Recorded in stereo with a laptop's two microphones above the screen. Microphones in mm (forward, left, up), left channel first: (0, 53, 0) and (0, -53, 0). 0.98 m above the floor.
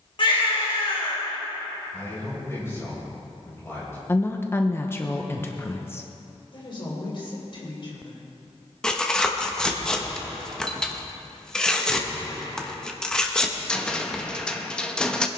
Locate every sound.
0.2 s a baby crying: 50° left (ahead or behind), 2.5 m
1.9 s a man speaking: 25° left (ahead or behind), 4.5 m
4.1 s a woman speaking: 20° left (ahead or behind), 0.7 m
6.5 s a woman speaking: 50° left (ahead or behind), 3 m
8.8 s tearing paper: 5° left (ahead or behind), 1.3 m
13.7 s a cupboard door: 10° left (ahead or behind), 1.0 m